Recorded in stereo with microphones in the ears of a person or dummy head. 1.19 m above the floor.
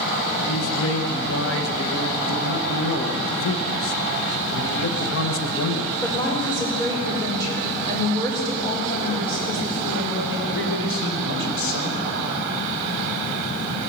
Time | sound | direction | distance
0.5 | a man speaking | 65° left (ahead or behind) | 1.2 m
6.0 | a woman speaking | 20° left (ahead or behind) | 4.5 m
10.5 | a man speaking | 70° left (ahead or behind) | 4 m